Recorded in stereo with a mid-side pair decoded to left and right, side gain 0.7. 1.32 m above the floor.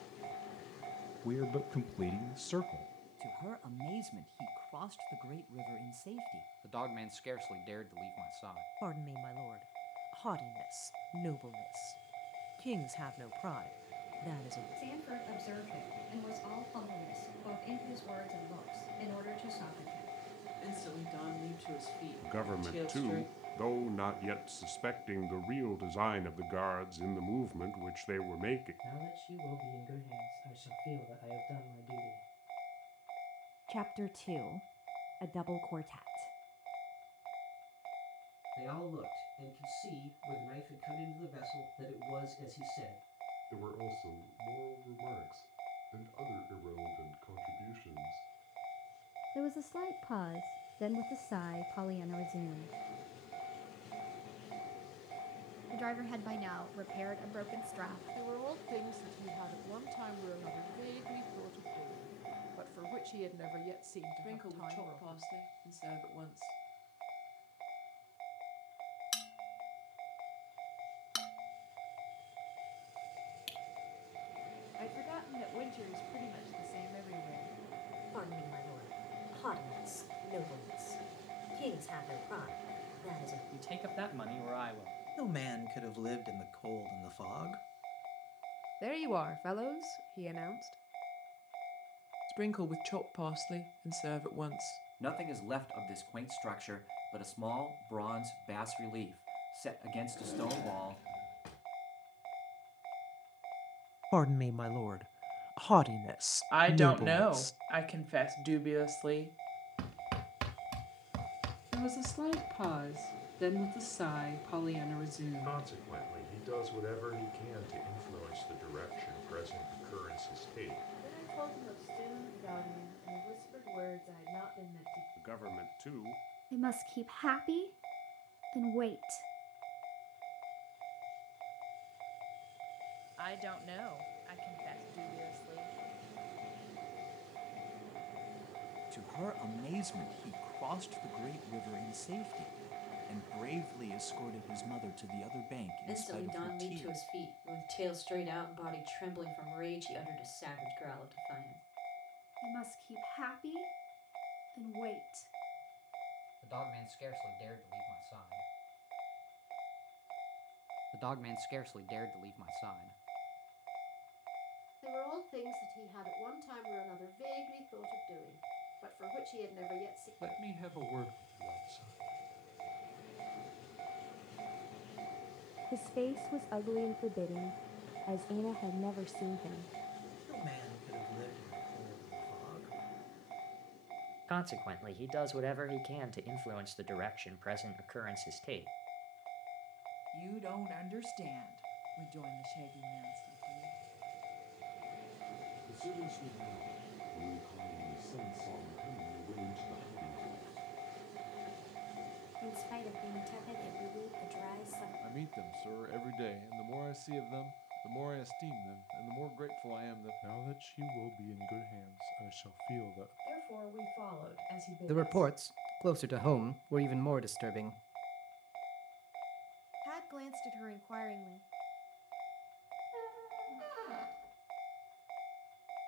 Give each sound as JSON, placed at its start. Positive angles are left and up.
{"t": 1.2, "sound": "a man speaking", "azimuth_deg": 20, "distance_m": 1.1}
{"t": 3.2, "sound": "a man speaking", "azimuth_deg": -60, "distance_m": 0.8}
{"t": 6.6, "sound": "a man speaking", "azimuth_deg": -10, "distance_m": 1.3}
{"t": 8.8, "sound": "a woman speaking", "azimuth_deg": -10, "distance_m": 0.7}
{"t": 14.8, "sound": "a woman speaking", "azimuth_deg": 65, "distance_m": 7.0}
{"t": 20.6, "sound": "a woman speaking", "azimuth_deg": 25, "distance_m": 3.5}
{"t": 22.2, "sound": "a man speaking", "azimuth_deg": -20, "distance_m": 1.1}
{"t": 28.8, "sound": "a man speaking", "azimuth_deg": 50, "distance_m": 4.5}
{"t": 33.7, "sound": "a woman speaking", "azimuth_deg": 10, "distance_m": 0.6}
{"t": 38.6, "sound": "a man speaking", "azimuth_deg": 30, "distance_m": 5.0}
{"t": 43.5, "sound": "a man speaking", "azimuth_deg": -70, "distance_m": 3.0}
{"t": 49.4, "sound": "a woman speaking", "azimuth_deg": 45, "distance_m": 0.6}
{"t": 55.7, "sound": "a woman speaking", "azimuth_deg": -25, "distance_m": 1.9}
{"t": 58.1, "sound": "a woman speaking", "azimuth_deg": -70, "distance_m": 1.1}
{"t": 64.2, "sound": "a woman speaking", "azimuth_deg": 70, "distance_m": 2.5}
{"t": 69.1, "sound": "a bell", "azimuth_deg": 20, "distance_m": 1.7}
{"t": 74.8, "sound": "a woman speaking", "azimuth_deg": 50, "distance_m": 1.8}
{"t": 78.1, "sound": "a woman speaking", "azimuth_deg": 25, "distance_m": 4.0}
{"t": 83.5, "sound": "a man speaking", "azimuth_deg": -25, "distance_m": 2.0}
{"t": 85.2, "sound": "a man speaking", "azimuth_deg": 40, "distance_m": 1.5}
{"t": 88.8, "sound": "a woman speaking", "azimuth_deg": 5, "distance_m": 1.1}
{"t": 92.3, "sound": "a woman speaking", "azimuth_deg": 15, "distance_m": 1.3}
{"t": 95.0, "sound": "a man speaking", "azimuth_deg": 20, "distance_m": 2.0}
{"t": 100.1, "sound": "a drawer", "azimuth_deg": 65, "distance_m": 4.0}
{"t": 104.1, "sound": "a woman speaking", "azimuth_deg": 10, "distance_m": 0.5}
{"t": 106.5, "sound": "a woman speaking", "azimuth_deg": -30, "distance_m": 2.0}
{"t": 109.8, "sound": "hammering", "azimuth_deg": -55, "distance_m": 2.5}
{"t": 111.7, "sound": "a woman speaking", "azimuth_deg": 20, "distance_m": 3.5}
{"t": 115.4, "sound": "a man speaking", "azimuth_deg": 15, "distance_m": 3.5}
{"t": 121.0, "sound": "a woman speaking", "azimuth_deg": 45, "distance_m": 5.0}
{"t": 125.2, "sound": "a man speaking", "azimuth_deg": 50, "distance_m": 1.3}
{"t": 126.5, "sound": "a woman speaking", "azimuth_deg": -50, "distance_m": 0.6}
{"t": 133.2, "sound": "a woman speaking", "azimuth_deg": -60, "distance_m": 1.0}
{"t": 138.9, "sound": "a man speaking", "azimuth_deg": -10, "distance_m": 1.4}
{"t": 145.9, "sound": "a woman speaking", "azimuth_deg": 35, "distance_m": 4.5}
{"t": 152.4, "sound": "a woman speaking", "azimuth_deg": 40, "distance_m": 3.0}
{"t": 156.4, "sound": "a man speaking", "azimuth_deg": 40, "distance_m": 7.0}
{"t": 160.9, "sound": "a man speaking", "azimuth_deg": -45, "distance_m": 0.7}
{"t": 164.8, "sound": "a woman speaking", "azimuth_deg": 50, "distance_m": 4.0}
{"t": 170.2, "sound": "a man speaking", "azimuth_deg": -25, "distance_m": 2.5}
{"t": 175.7, "sound": "a woman speaking", "azimuth_deg": 10, "distance_m": 0.6}
{"t": 180.3, "sound": "a man speaking", "azimuth_deg": 60, "distance_m": 4.5}
{"t": 184.3, "sound": "a man speaking", "azimuth_deg": -35, "distance_m": 1.5}
{"t": 190.1, "sound": "a woman speaking", "azimuth_deg": -45, "distance_m": 2.0}
{"t": 195.7, "sound": "a man speaking", "azimuth_deg": 20, "distance_m": 3.5}
{"t": 202.4, "sound": "a woman speaking", "azimuth_deg": 50, "distance_m": 4.0}
{"t": 205.0, "sound": "a man speaking", "azimuth_deg": -65, "distance_m": 0.9}
{"t": 210.2, "sound": "a man speaking", "azimuth_deg": 50, "distance_m": 0.8}
{"t": 213.2, "sound": "a woman speaking", "azimuth_deg": 60, "distance_m": 6.0}
{"t": 214.9, "sound": "a man speaking", "azimuth_deg": -40, "distance_m": 0.8}
{"t": 219.8, "sound": "a woman speaking", "azimuth_deg": -5, "distance_m": 2.0}
{"t": 222.9, "sound": "a squeak", "azimuth_deg": -55, "distance_m": 2.0}